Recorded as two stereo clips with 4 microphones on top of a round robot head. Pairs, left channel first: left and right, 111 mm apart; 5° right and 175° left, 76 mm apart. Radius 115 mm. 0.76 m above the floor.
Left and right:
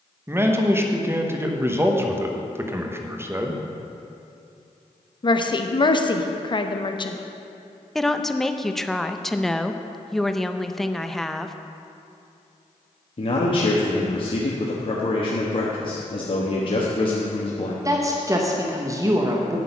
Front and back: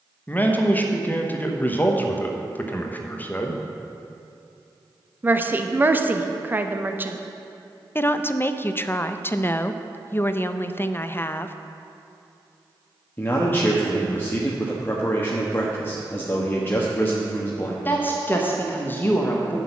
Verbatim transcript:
Mantelish began to get results with it, the commissioner said. "Mercy, mercy!" cried the merchant. "It ought to make you try to know you are the only thing I have." He nodded cheerfully and proceeded with the preparation of breakfast, as though he had just risen from his blanket. "That's just because you are a boy.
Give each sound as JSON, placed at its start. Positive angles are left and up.
{"t": 0.3, "sound": "a man speaking", "azimuth_deg": -45, "distance_m": 1.2}
{"t": 5.2, "sound": "a woman speaking", "azimuth_deg": 115, "distance_m": 1.1}
{"t": 8.0, "sound": "a woman speaking", "azimuth_deg": 5, "distance_m": 0.6}
{"t": 13.2, "sound": "a man speaking", "azimuth_deg": 55, "distance_m": 1.3}
{"t": 17.9, "sound": "a woman speaking", "azimuth_deg": -50, "distance_m": 1.2}